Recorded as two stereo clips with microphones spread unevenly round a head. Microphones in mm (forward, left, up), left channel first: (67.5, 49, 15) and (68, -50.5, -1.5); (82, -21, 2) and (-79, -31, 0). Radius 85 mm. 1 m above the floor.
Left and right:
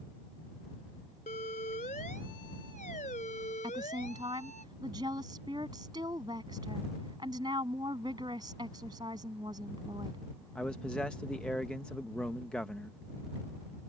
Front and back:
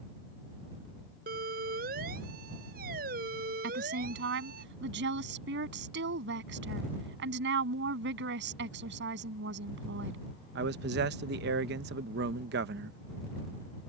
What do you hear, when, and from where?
1.3 s a siren: 140° left
3.6 s a woman speaking: 160° right
10.6 s a man speaking: straight behind